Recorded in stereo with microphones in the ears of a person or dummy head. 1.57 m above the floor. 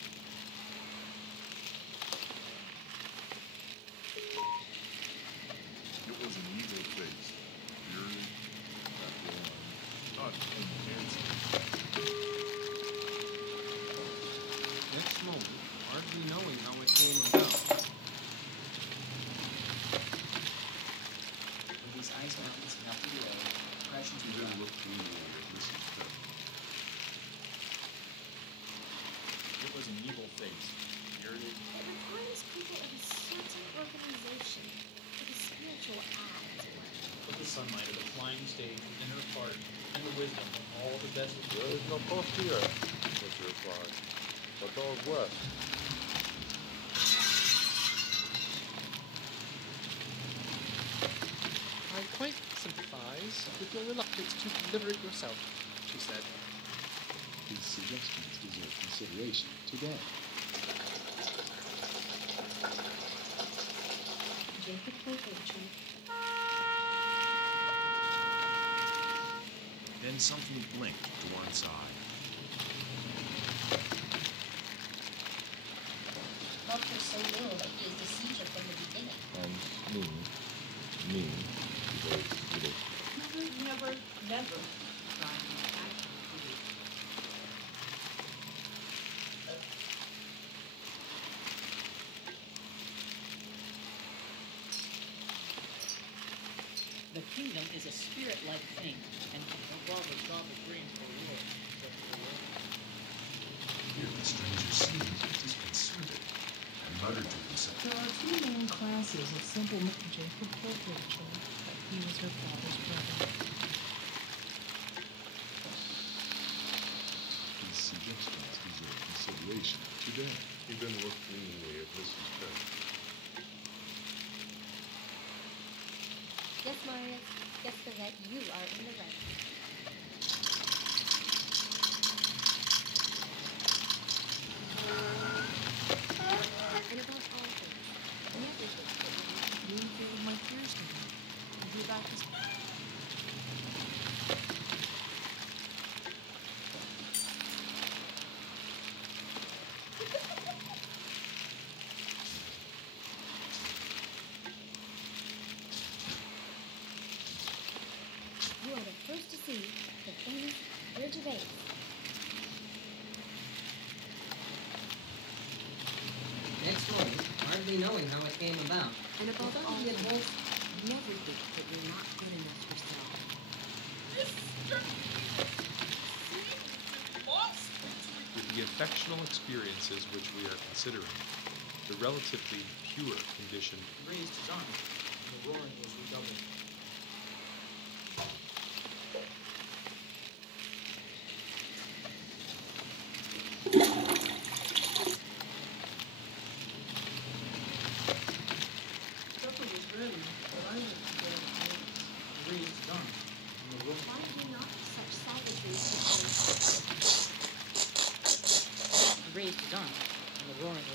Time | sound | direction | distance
2.1 | a pop | 75° left (ahead or behind) | 1.9 m
4.2 | an alarm | 75° left (ahead or behind) | 3.5 m
6.0 | a man speaking | 55° left (ahead or behind) | 1.3 m
11.9 | a bell | 80° left | 6 m
14.9 | a man speaking | 75° right (ahead or behind) | 0.8 m
16.9 | breaking glass | 5° right (ahead or behind) | 2 m
21.8 | a man speaking | 75° left (ahead or behind) | 4.5 m
24.2 | a man speaking | 75° right (ahead or behind) | 1.8 m
29.6 | a man speaking | 70° left (ahead or behind) | 1.3 m
31.7 | a woman speaking | 55° right (ahead or behind) | 1.0 m
37.3 | a man speaking | 35° left (ahead or behind) | 2.5 m
41.5 | a man speaking | 25° left (ahead or behind) | 0.7 m
45.4 | running footsteps | 5° right (ahead or behind) | 2 m
46.9 | breaking glass | 75° left (ahead or behind) | 6 m
51.9 | a man speaking | centre (ahead or behind) | 0.5 m
57.5 | a man speaking | 25° right (ahead or behind) | 1.3 m
60.5 | boiling | 40° right (ahead or behind) | 5.5 m
64.5 | a woman speaking | 40° left (ahead or behind) | 3 m
66.1 | a trumpet | 10° right (ahead or behind) | 0.6 m
70.0 | a man speaking | 75° right (ahead or behind) | 0.8 m
76.6 | a woman speaking | 25° right (ahead or behind) | 7 m
79.3 | a man speaking | 30° right (ahead or behind) | 0.5 m
83.1 | a woman speaking | 35° right (ahead or behind) | 5 m
89.5 | a cowbell | 80° left | 5.5 m
94.7 | a clink | 65° right (ahead or behind) | 3 m
97.1 | a man speaking | 40° right (ahead or behind) | 1.3 m
99.7 | a man speaking | 45° right (ahead or behind) | 1.7 m
103.9 | a man speaking | 85° left | 5.5 m
107.8 | a woman speaking | 50° left (ahead or behind) | 1.1 m
110.0 | a woman speaking | 40° right (ahead or behind) | 1.2 m
115.8 | frying | 20° left (ahead or behind) | 3 m
117.6 | a man speaking | 55° right (ahead or behind) | 1.0 m
120.7 | a man speaking | 5° left (ahead or behind) | 2 m
126.6 | a woman speaking | 15° right (ahead or behind) | 1.5 m
129.2 | ticking | 30° right (ahead or behind) | 7 m
134.5 | a squeak | 85° left | 7 m
136.9 | a woman speaking | 50° right (ahead or behind) | 0.7 m
139.5 | a woman speaking | 70° right (ahead or behind) | 0.6 m
142.3 | a cat meowing | 60° left (ahead or behind) | 5.5 m
147.1 | keys jangling | 60° left (ahead or behind) | 3.5 m
150.0 | a giggle | 35° left (ahead or behind) | 1.3 m
152.2 | tearing paper | 50° left (ahead or behind) | 5.5 m
158.6 | a woman speaking | 20° right (ahead or behind) | 1.5 m
165.0 | crumpling | 70° left (ahead or behind) | 3 m
166.6 | a man speaking | 50° right (ahead or behind) | 3.5 m
169.2 | a woman speaking | 80° right | 1.0 m
174.1 | a shout | 60° right (ahead or behind) | 1.7 m
178.3 | a man speaking | 65° left (ahead or behind) | 0.7 m
184.0 | a man speaking | 85° left | 2.5 m
188.2 | dishes clattering | 50° right (ahead or behind) | 4.5 m
193.7 | a toilet flushing | 30° right (ahead or behind) | 0.5 m
199.4 | a woman speaking | 60° right (ahead or behind) | 3.5 m
202.4 | a man speaking | 60° left (ahead or behind) | 2.5 m
204.1 | a woman speaking | 75° right (ahead or behind) | 2.0 m
205.5 | tearing paper | 25° right (ahead or behind) | 0.7 m
209.2 | a man speaking | 5° right (ahead or behind) | 1.8 m